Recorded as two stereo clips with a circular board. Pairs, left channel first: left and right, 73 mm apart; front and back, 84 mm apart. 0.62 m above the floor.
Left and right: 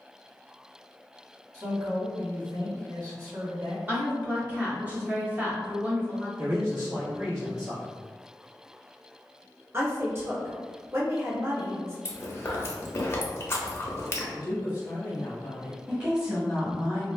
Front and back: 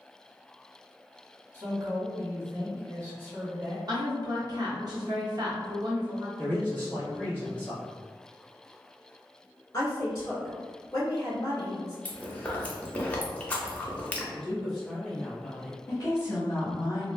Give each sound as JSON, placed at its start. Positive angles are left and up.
{"t": 1.5, "sound": "a man speaking", "azimuth_deg": -125, "distance_m": 1.6}
{"t": 3.9, "sound": "a woman speaking", "azimuth_deg": -150, "distance_m": 1.1}
{"t": 6.4, "sound": "a man speaking", "azimuth_deg": -65, "distance_m": 1.9}
{"t": 9.7, "sound": "a woman speaking", "azimuth_deg": -45, "distance_m": 1.8}
{"t": 12.1, "sound": "chewing", "azimuth_deg": 60, "distance_m": 0.7}
{"t": 14.3, "sound": "a woman speaking", "azimuth_deg": 75, "distance_m": 1.0}
{"t": 15.9, "sound": "a woman speaking", "azimuth_deg": -30, "distance_m": 1.1}